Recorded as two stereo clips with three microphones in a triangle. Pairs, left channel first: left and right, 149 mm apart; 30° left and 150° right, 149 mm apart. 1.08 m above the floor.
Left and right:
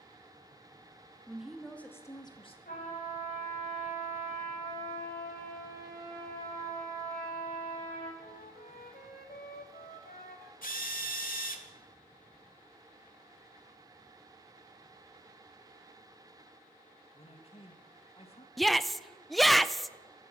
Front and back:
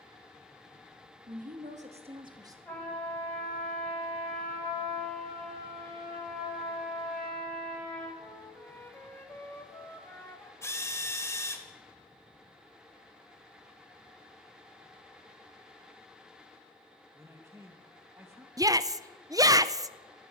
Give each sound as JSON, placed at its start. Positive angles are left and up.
{"t": 1.3, "sound": "a woman speaking", "azimuth_deg": -170, "distance_m": 2.0}
{"t": 2.6, "sound": "a trumpet", "azimuth_deg": 110, "distance_m": 8.5}
{"t": 8.2, "sound": "a flute", "azimuth_deg": 105, "distance_m": 1.8}
{"t": 10.6, "sound": "a drill", "azimuth_deg": 100, "distance_m": 1.5}
{"t": 17.1, "sound": "a man speaking", "azimuth_deg": 140, "distance_m": 1.8}
{"t": 18.6, "sound": "a shout", "azimuth_deg": 180, "distance_m": 0.5}